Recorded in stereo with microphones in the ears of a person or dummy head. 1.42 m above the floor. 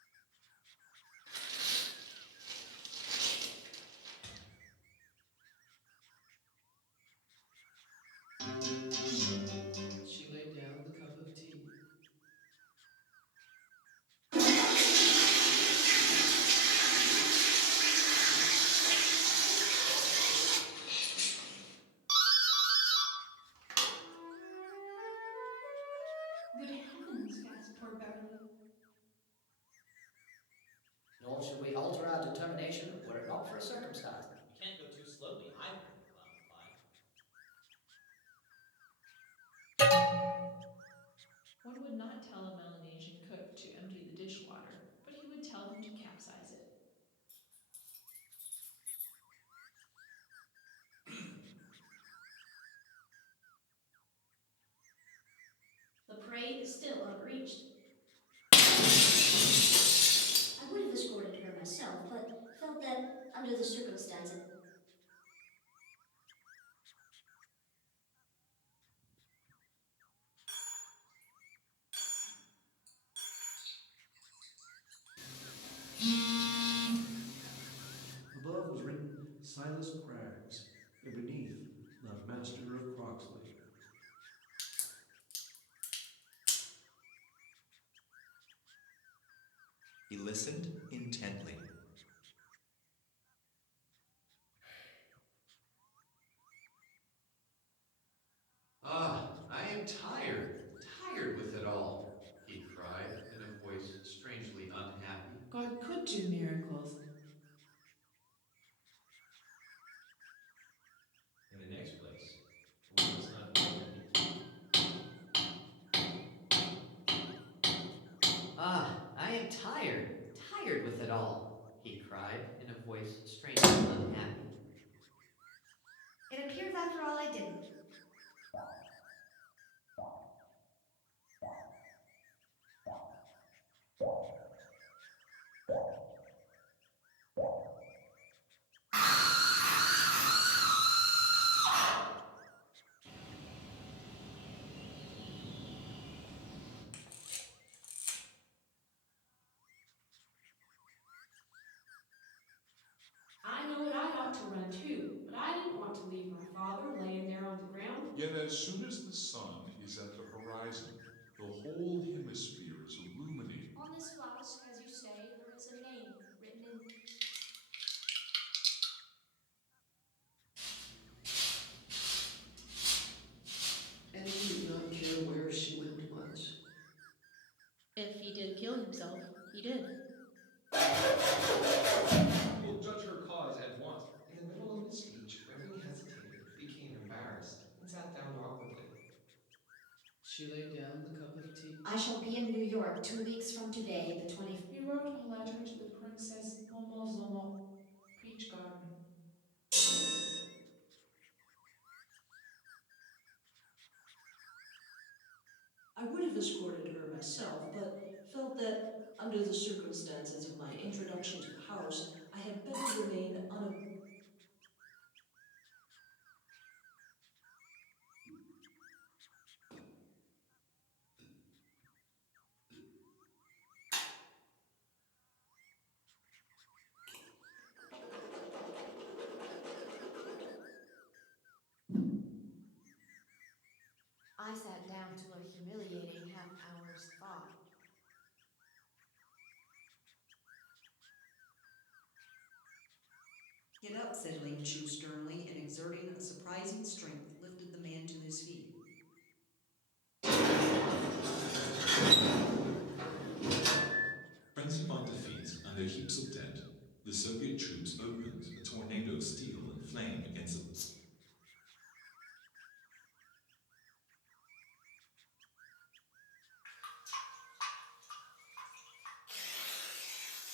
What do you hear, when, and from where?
1.3 s tearing paper: 15° right (ahead or behind), 0.6 m
4.2 s a thud: 15° left (ahead or behind), 0.9 m
8.4 s a guitar: 50° right (ahead or behind), 1.6 m
10.0 s a woman speaking: 10° right (ahead or behind), 1.6 m
14.3 s a toilet flushing: 50° right (ahead or behind), 0.7 m
20.7 s a sneeze: 55° left (ahead or behind), 1.1 m
22.1 s a doorbell: 70° right (ahead or behind), 0.7 m
24.0 s a flute: 10° left (ahead or behind), 1.0 m
26.5 s a woman speaking: 45° right (ahead or behind), 1.7 m
31.2 s a man speaking: 70° left (ahead or behind), 0.9 m
34.5 s a man speaking: 15° left (ahead or behind), 1.6 m
39.8 s an alarm: 15° left (ahead or behind), 1.1 m
41.6 s a woman speaking: 30° left (ahead or behind), 0.7 m
47.3 s keys jangling: 60° right (ahead or behind), 1.5 m
51.0 s throat clearing: 20° right (ahead or behind), 1.1 m
56.1 s a woman speaking: 80° right, 1.3 m
58.5 s breaking glass: 30° left (ahead or behind), 0.5 m
60.6 s a woman speaking: 55° right (ahead or behind), 1.8 m
70.5 s a dropped coin: 25° right (ahead or behind), 0.7 m
75.2 s a phone buzzing: 60° left (ahead or behind), 0.8 m
78.3 s a man speaking: 70° right (ahead or behind), 0.6 m
84.6 s a crack: 35° left (ahead or behind), 0.7 m
90.1 s a man speaking: 65° left (ahead or behind), 0.6 m
94.6 s whispering: 75° left (ahead or behind), 1.1 m
98.8 s a man speaking: 75° right (ahead or behind), 1.4 m
105.5 s a woman speaking: 40° right (ahead or behind), 0.8 m
111.5 s a man speaking: 65° right (ahead or behind), 1.8 m
113.0 s hammering: centre (ahead or behind), 1.3 m
118.6 s a man speaking: 25° left (ahead or behind), 0.6 m
123.6 s a door slam: centre (ahead or behind), 0.6 m
126.3 s a woman speaking: 10° left (ahead or behind), 0.9 m
128.5 s dripping: 50° left (ahead or behind), 1.1 m
134.0 s dripping: 70° right (ahead or behind), 1.2 m
138.9 s a scream: 60° right (ahead or behind), 1.0 m
143.1 s a bird: 5° right (ahead or behind), 0.8 m
146.9 s a camera shutter: 20° left (ahead or behind), 0.7 m
153.4 s a woman speaking: 50° right (ahead or behind), 1.5 m
158.2 s a man speaking: 20° right (ahead or behind), 0.6 m
163.8 s a woman speaking: 80° right, 1.0 m
166.9 s a crack: 25° right (ahead or behind), 0.5 m
170.6 s footsteps: 40° right (ahead or behind), 1.9 m; by 175.1 s 10° right (ahead or behind), 3 m
174.1 s a woman speaking: 50° left (ahead or behind), 1.0 m
178.0 s a woman speaking: 5° right (ahead or behind), 0.6 m
180.7 s scissors: 10° left (ahead or behind), 1.6 m
182.5 s a man speaking: 55° right (ahead or behind), 0.5 m
184.3 s a man speaking: 30° right (ahead or behind), 1.5 m
190.2 s a woman speaking: 50° left (ahead or behind), 0.5 m
191.8 s a woman speaking: 75° right (ahead or behind), 1.8 m
194.7 s a woman speaking: 5° right (ahead or behind), 1.7 m
199.7 s a chime: 30° right (ahead or behind), 1.7 m
206.0 s a woman speaking: 80° right, 1.6 m
212.7 s a squeak: 10° right (ahead or behind), 0.5 m
218.2 s a pop: 25° right (ahead or behind), 1.8 m
223.9 s breaking glass: 25° right (ahead or behind), 0.8 m
227.1 s a whoosh: 5° right (ahead or behind), 1.0 m
231.9 s a thud: 20° right (ahead or behind), 1.4 m
234.4 s a woman speaking: 15° left (ahead or behind), 0.5 m
243.8 s a woman speaking: 65° left (ahead or behind), 0.8 m
250.2 s a sliding door: 35° right (ahead or behind), 1.6 m
254.6 s a man speaking: 70° left (ahead or behind), 0.8 m
260.7 s a whoosh: 75° left (ahead or behind), 0.6 m
266.6 s a running tap: 15° left (ahead or behind), 1.0 m
269.3 s tearing paper: 10° left (ahead or behind), 0.8 m